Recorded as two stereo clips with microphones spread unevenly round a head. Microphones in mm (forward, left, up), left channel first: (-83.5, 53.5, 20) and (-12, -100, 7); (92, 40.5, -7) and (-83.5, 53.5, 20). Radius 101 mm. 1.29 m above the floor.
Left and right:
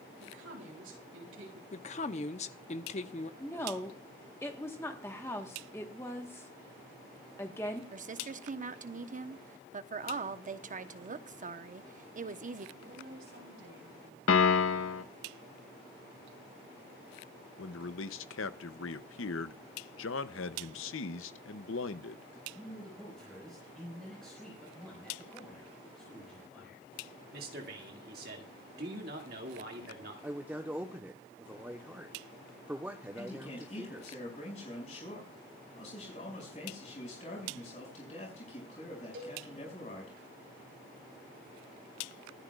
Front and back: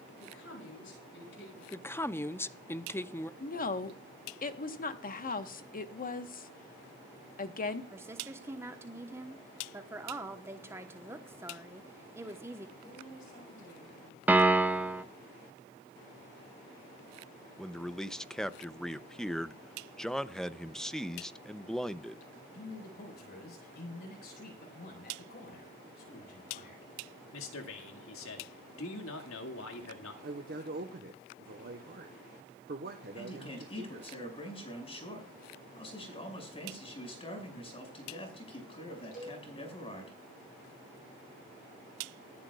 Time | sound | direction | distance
0.2 | a man speaking | 35° right | 6 m
1.7 | a man speaking | 65° left | 0.6 m
3.4 | a woman speaking | 35° left | 1.2 m
7.9 | a woman speaking | 100° right | 1.0 m
12.8 | a woman speaking | 60° right | 9.5 m
14.3 | a piano | 95° left | 0.7 m
17.6 | a man speaking | 85° left | 0.6 m
22.5 | a man speaking | 25° left | 4.5 m
27.3 | a man speaking | 20° right | 2 m
30.2 | a man speaking | 140° right | 1.0 m
33.1 | a man speaking | 55° left | 6 m
39.1 | a cowbell | 60° right | 6.5 m